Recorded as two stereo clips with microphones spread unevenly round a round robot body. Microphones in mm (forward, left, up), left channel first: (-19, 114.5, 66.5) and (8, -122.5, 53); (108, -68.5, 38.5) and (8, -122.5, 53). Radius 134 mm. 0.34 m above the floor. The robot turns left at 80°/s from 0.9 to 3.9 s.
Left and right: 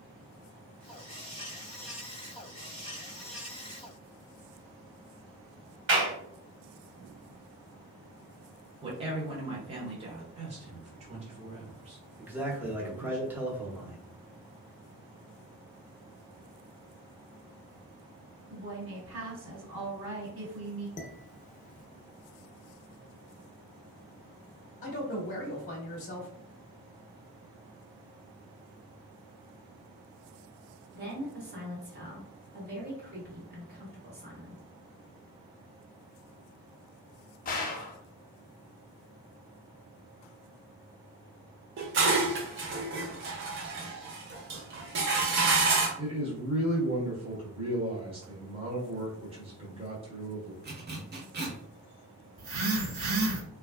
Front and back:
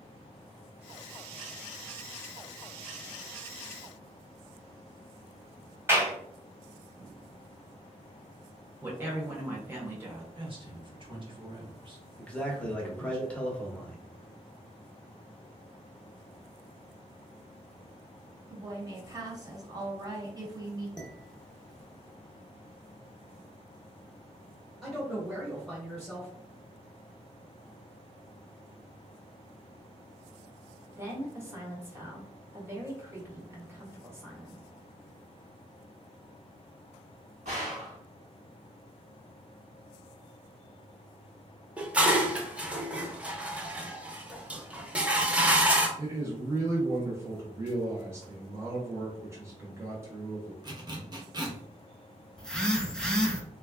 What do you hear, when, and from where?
5.9 s a clap: 80° right, 1.7 m
8.8 s a woman speaking: 90° right, 0.9 m
10.3 s a man speaking: 130° right, 1.2 m
12.2 s a man speaking: 20° right, 1.0 m
18.5 s a woman speaking: 95° right, 1.6 m
21.0 s dishes clattering: 90° left, 0.5 m
24.8 s a woman speaking: 115° left, 1.0 m
30.9 s a woman speaking: 85° right, 1.7 m
37.5 s a gunshot: 155° left, 0.5 m
41.8 s dishes clattering: 70° right, 0.8 m
46.0 s a man speaking: 95° right, 1.0 m
50.6 s a zipper: 105° right, 1.1 m
52.4 s a phone buzzing: 55° right, 1.0 m